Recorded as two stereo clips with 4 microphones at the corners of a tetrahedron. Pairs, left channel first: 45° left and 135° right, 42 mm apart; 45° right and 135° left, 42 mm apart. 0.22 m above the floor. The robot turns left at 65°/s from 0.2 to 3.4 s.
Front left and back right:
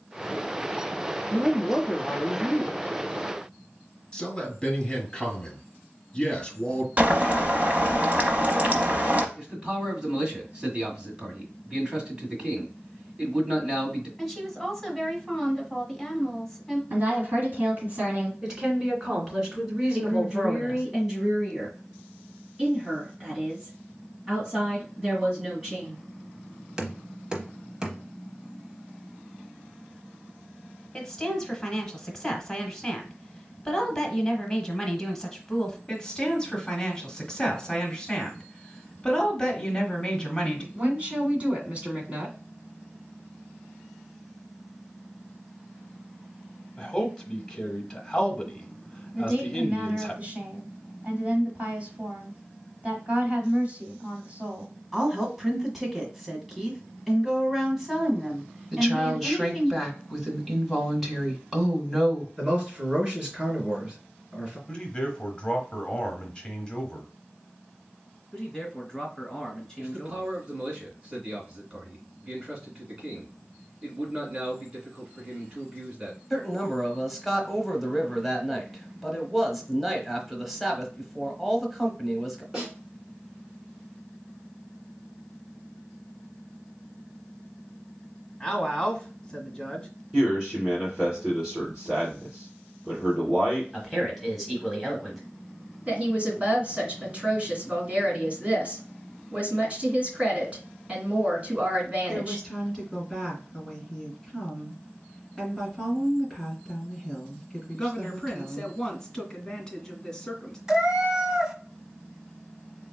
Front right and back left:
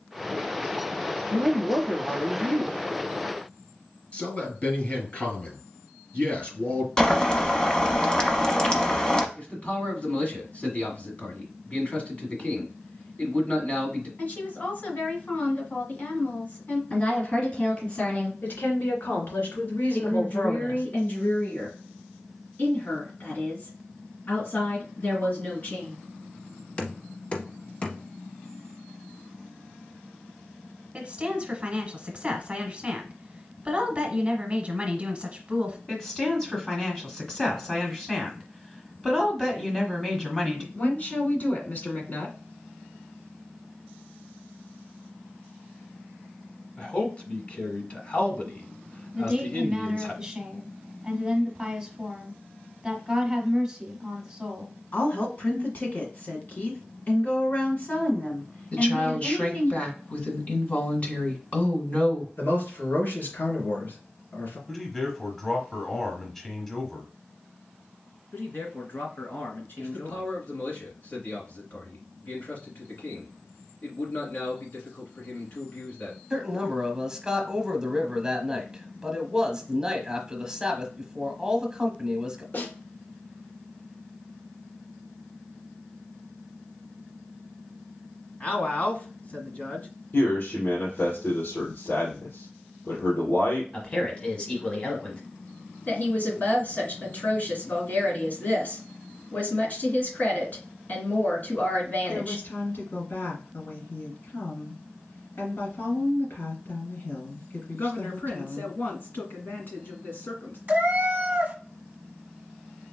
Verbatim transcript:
I'm wondering how you do. Sell that Benningham Common. Yes, Walt. If the power of the militia, said the opposite party, be entrusted to the king, it would not now be... And she was also very fond of all the animals. And, and I have heard a tale concerning... It can be accomplished with reasonable dreary and drearier. In her, that is. Outside, there was no change. It stands for financial success, I understand. But I'll bet you never made your money doing such fool... It stands for financial success, I understand. But I'll bet you never made your money... When shall we do it, Mister McNutt? I hope to be carried to Albany, the as the Indians have... The shame, and then the pious form, that God have mercy on the soul. I'll help print the ticket, said Keith, and go around selling them. The and child shrank back with an involuntary, oh no. The most ferocious carnivores are... Would he therefore drop her arm and change over? Would he therefore drop her arm and change over? If the power of the militia, said the opposite party, be entrusted to the king, it would not now be difficult for him to abuse that. A certain number of us got over the river that night, but it was the night after the Sabbath before all the company was gone. Ow, Alf, said the judge. Here she manifested a certain sadness, but her delight... A parrot is equally eloquent. That he was above such atrocious vulgarity as this was much to his credit and more to our advantage. It was time to go back the way he had come, and by following the path down the hill, he could reach Governor the Prince at once took advantage of this circumstance.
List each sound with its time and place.
1.3 s a woman speaking: 80° left, 3 m; by 2.7 s 15° right, 3 m
4.1 s a man speaking: 20° right, 1.8 m
7.0 s boiling: 105° right, 0.8 m
9.4 s a man speaking: 75° right, 2.0 m
14.2 s a woman speaking: 45° right, 1.8 m
16.9 s a woman speaking: 95° right, 2 m
18.4 s a woman speaking: 60° right, 2.5 m
19.9 s a woman speaking: 50° right, 2 m
26.8 s knocking: 80° right, 0.8 m
30.9 s a woman speaking: 115° left, 1.1 m
35.9 s a woman speaking: 20° left, 1.4 m
40.7 s a woman speaking: 80° right, 2.0 m
46.8 s a man speaking: 25° right, 1.2 m
49.1 s a woman speaking: 155° right, 1.6 m
54.9 s a woman speaking: 55° right, 1.5 m
58.7 s a woman speaking: 55° right, 1.5 m
62.4 s a man speaking: 55° right, 3 m
64.7 s a man speaking: 30° left, 0.9 m
68.3 s a man speaking: 35° right, 2.5 m
69.8 s a man speaking: 65° right, 2.0 m
76.3 s a man speaking: 140° left, 0.9 m
82.5 s a snare drum: 65° right, 2.5 m
88.4 s a man speaking: 25° right, 1.5 m
90.1 s a man speaking: 65° right, 2.5 m
93.7 s a man speaking: 50° right, 1.1 m
95.9 s a woman speaking: 80° right, 2.5 m
102.1 s a woman speaking: 50° right, 2.5 m
107.7 s a woman speaking: 40° right, 2.5 m
110.7 s a cat meowing: 160° left, 0.8 m